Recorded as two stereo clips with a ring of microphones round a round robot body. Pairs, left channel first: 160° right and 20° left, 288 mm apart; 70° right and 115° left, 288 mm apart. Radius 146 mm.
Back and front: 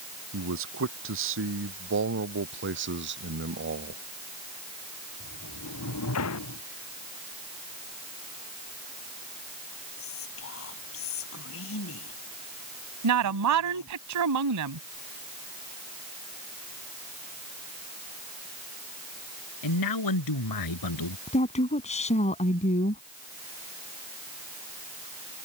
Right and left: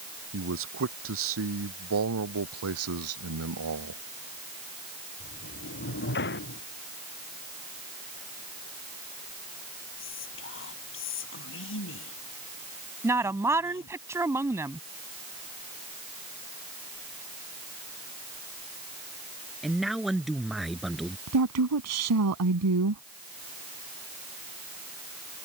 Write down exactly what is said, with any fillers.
He was quick to see vulnerable places in them all. Stop screaming. Not a modern picture among them. And now undo my bundle. Doctor, what shall I do?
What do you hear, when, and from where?
0.3 s a man speaking: 65° left; by 4.0 s 75° left
5.2 s a sliding door: 120° right
10.0 s whispering: 115° right
13.0 s a woman speaking: 30° left
19.6 s a man speaking: 160° right
21.3 s a woman speaking: 135° left